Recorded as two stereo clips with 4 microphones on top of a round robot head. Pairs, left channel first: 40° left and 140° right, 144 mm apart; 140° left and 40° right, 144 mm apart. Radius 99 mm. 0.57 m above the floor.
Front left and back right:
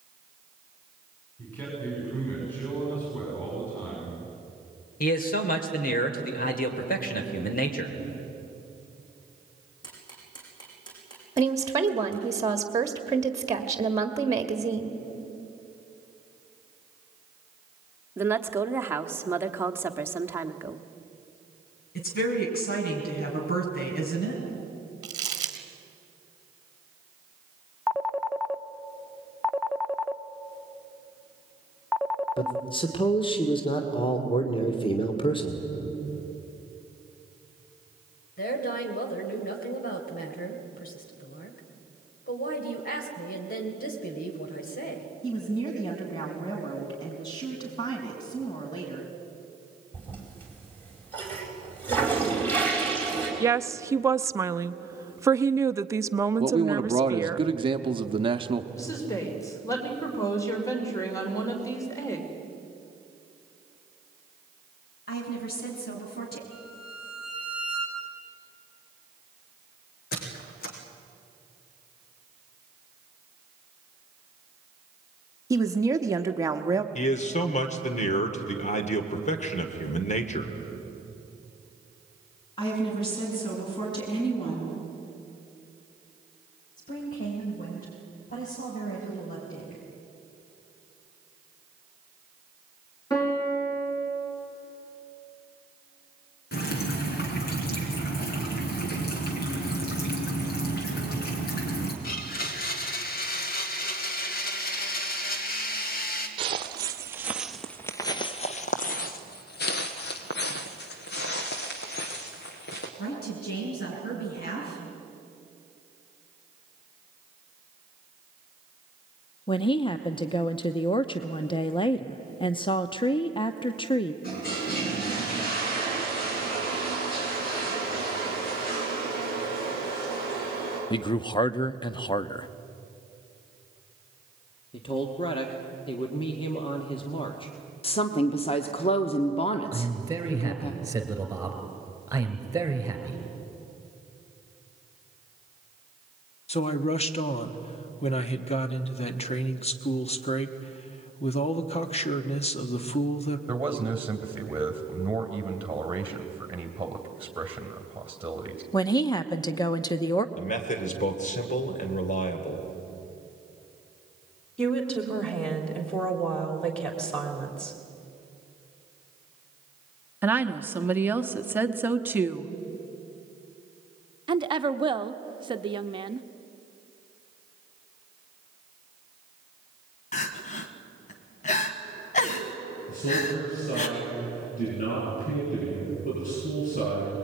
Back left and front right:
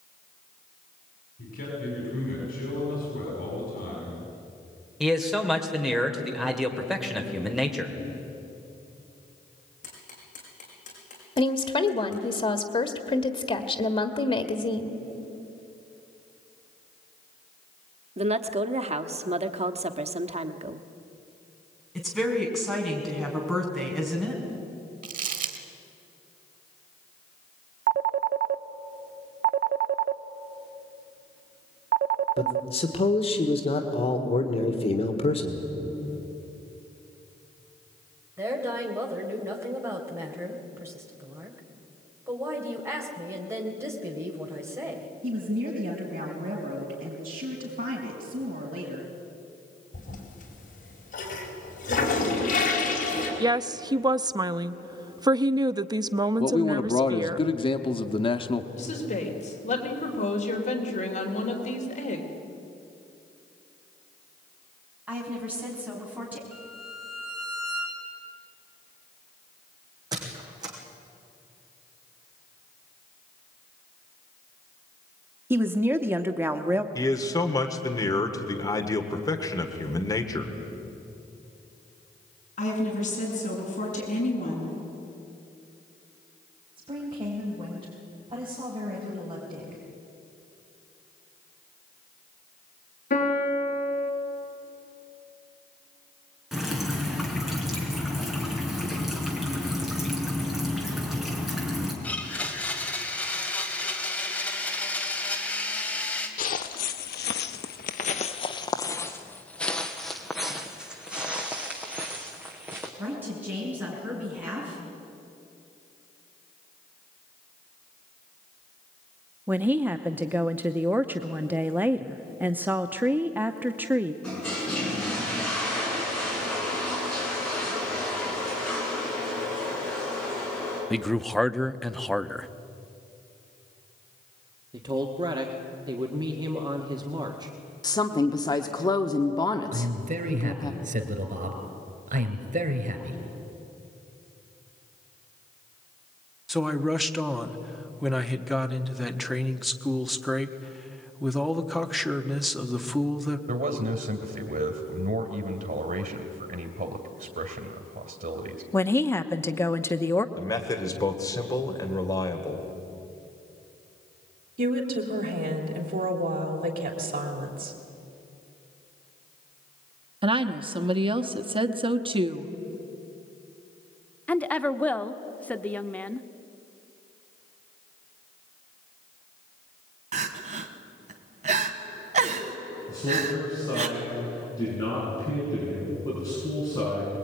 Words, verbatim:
He is so much the nearer to the ideal perfection of human nature. When he was twenty-one, he saw his first printed sketch in a monthly magazine. Then let's go to the house Mother called supper some time ago. It's very exciting to have a birthday, isn't it? But suppose she was not all ordinary female person. Their dying mother knew nothing about the matter, persisted the lark. But why do you ask me and then disbelieve what I say? He was near the Underground Railroad and was sure to find it sooner or later. Yes, he was smiling, for he knew that these moments of nervous fear... What we want abroad is good examples of the national... Missus Bates, let me propose your venturing on one of these eggs. I have never said so before to... He was near the Underground Railroad. He is so much the nearer to the ideal perfection of human nature. I have never said so before to anyone. Spring came and went, but I saw very little of Dick. Write to James on her behalf? When he happened to go into the orchard one day later and saw tree after tree they grew harder and harder. He told Braddock they would meet him on his march. Something besides clothes and bonnets. I am very happy, said little Bob. I am very happy. So I rushed on when I had got into that training school scrape with all the cocksureness of the fool that... There was no sympathy with, nor even toleration for any public expression of hostilities. When he happened to go into the orchard... The method is both simple and reliable. Hewitt took her hand, and for a while they kept silence. And I know somebody else that said so too. And ever will, said the young man. The soldier's side did not appeal to him, but the school side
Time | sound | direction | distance
1.4 | a man speaking | 120° left | 6.5 m
5.0 | a man speaking | 45° left | 2.5 m
9.8 | ticking | 100° left | 6 m
11.4 | a woman speaking | 165° left | 1.5 m
18.2 | a woman speaking | 70° right | 1.2 m
21.9 | a woman speaking | 50° left | 4.5 m
25.0 | crumpling | 75° right | 1.6 m
27.9 | a phone ringing | 40° right | 0.6 m
32.4 | a man speaking | 95° left | 1.7 m
38.4 | a woman speaking | 30° left | 3 m
45.2 | a woman speaking | 10° right | 4 m
49.9 | a toilet flushing | 120° left | 4 m
53.4 | a woman speaking | 80° right | 0.7 m
56.4 | a man speaking | straight behind | 0.9 m
58.8 | a woman speaking | 110° left | 3 m
65.1 | a woman speaking | 40° left | 4.5 m
66.5 | a violin | 35° left | 4.5 m
70.1 | a squeak | 25° left | 3.5 m
75.5 | a woman speaking | 100° right | 1.0 m
77.0 | a man speaking | 75° left | 1.6 m
82.6 | a woman speaking | 100° left | 7 m
86.8 | a woman speaking | 15° left | 4.5 m
93.1 | a piano | 105° left | 6 m
96.5 | dripping | 45° left | 3 m
102.0 | a blender | 55° left | 2.0 m
106.4 | footsteps | 170° left | 1.1 m
113.0 | a woman speaking | 35° left | 7 m
119.5 | a woman speaking | 25° left | 0.7 m
124.2 | a toilet flushing | 55° left | 9.5 m
130.9 | a man speaking | 50° left | 0.7 m
134.7 | a man speaking | 5° left | 1.8 m
137.8 | a woman speaking | 80° left | 1.1 m
139.7 | a man speaking | 70° right | 3 m
146.5 | a man speaking | 45° left | 1.2 m
153.5 | a man speaking | 60° right | 2.5 m
158.7 | a woman speaking | 80° left | 1.0 m
160.3 | a man speaking | 70° left | 2 m
164.6 | a woman speaking | 40° right | 3 m
170.2 | a woman speaking | 70° right | 1.1 m
174.3 | a woman speaking | 150° right | 1.0 m
180.1 | crying | straight ahead | 1.1 m
182.9 | a man speaking | 70° left | 7 m